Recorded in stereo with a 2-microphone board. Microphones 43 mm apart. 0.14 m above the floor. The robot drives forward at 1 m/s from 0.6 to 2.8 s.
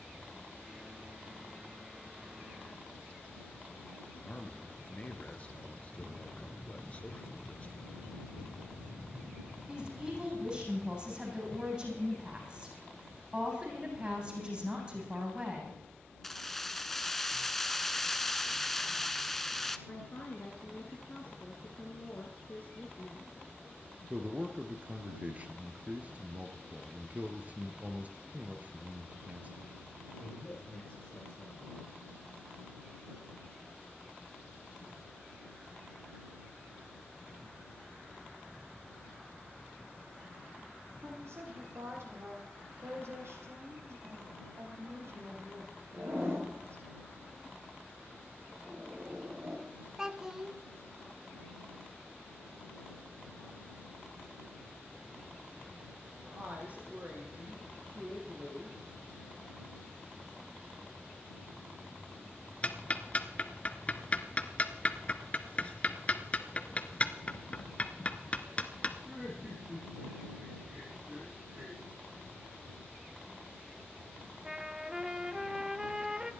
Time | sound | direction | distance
4.1 | a man speaking | 30° left (ahead or behind) | 2.5 m
9.7 | a woman speaking | 25° right (ahead or behind) | 8 m
16.2 | keys jangling | 5° left (ahead or behind) | 0.9 m
19.9 | a woman speaking | 35° left (ahead or behind) | 1.9 m
24.1 | a man speaking | 35° right (ahead or behind) | 2 m
30.2 | a man speaking | 25° left (ahead or behind) | 4 m
41.0 | a woman speaking | 75° right (ahead or behind) | 6 m
45.9 | a zipper | 60° right (ahead or behind) | 8.5 m
50.0 | a child speaking | 15° right (ahead or behind) | 1.2 m
56.2 | a woman speaking | 40° right (ahead or behind) | 6 m
62.6 | ticking | 30° left (ahead or behind) | 1.0 m
69.0 | laughter | 20° right (ahead or behind) | 6.5 m
74.5 | a trumpet | 15° right (ahead or behind) | 0.9 m